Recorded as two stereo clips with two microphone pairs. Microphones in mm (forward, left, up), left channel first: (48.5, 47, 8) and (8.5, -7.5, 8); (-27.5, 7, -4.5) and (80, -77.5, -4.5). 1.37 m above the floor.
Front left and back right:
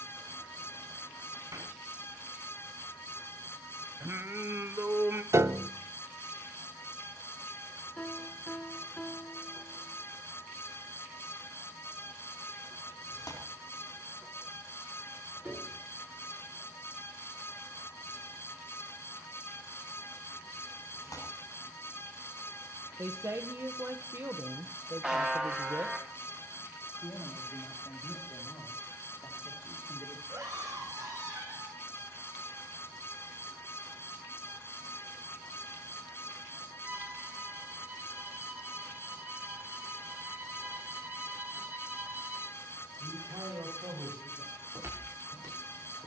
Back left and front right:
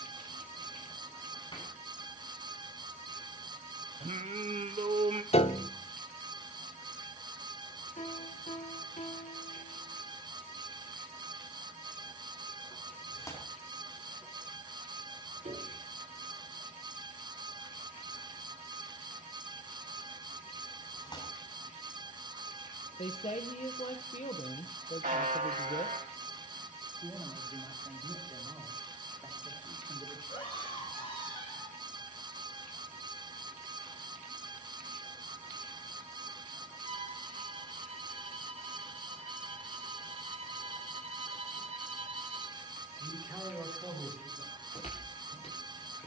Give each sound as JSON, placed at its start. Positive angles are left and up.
{"t": 1.5, "sound": "a cupboard door", "azimuth_deg": -165, "distance_m": 8.0}
{"t": 4.0, "sound": "singing", "azimuth_deg": -70, "distance_m": 0.8}
{"t": 5.3, "sound": "a piano", "azimuth_deg": -175, "distance_m": 0.7}
{"t": 8.0, "sound": "a piano", "azimuth_deg": 120, "distance_m": 2.5}
{"t": 13.1, "sound": "tearing paper", "azimuth_deg": 75, "distance_m": 4.0}
{"t": 15.4, "sound": "a piano", "azimuth_deg": -60, "distance_m": 4.5}
{"t": 21.0, "sound": "tearing paper", "azimuth_deg": 85, "distance_m": 8.0}
{"t": 23.0, "sound": "a woman speaking", "azimuth_deg": 180, "distance_m": 1.1}
{"t": 25.0, "sound": "a buzzer", "azimuth_deg": -45, "distance_m": 3.0}
{"t": 27.0, "sound": "a man speaking", "azimuth_deg": 35, "distance_m": 2.5}
{"t": 30.3, "sound": "a scream", "azimuth_deg": -165, "distance_m": 6.0}
{"t": 36.8, "sound": "a violin", "azimuth_deg": -65, "distance_m": 2.5}
{"t": 43.0, "sound": "a man speaking", "azimuth_deg": -120, "distance_m": 5.5}
{"t": 44.4, "sound": "footsteps", "azimuth_deg": 180, "distance_m": 9.5}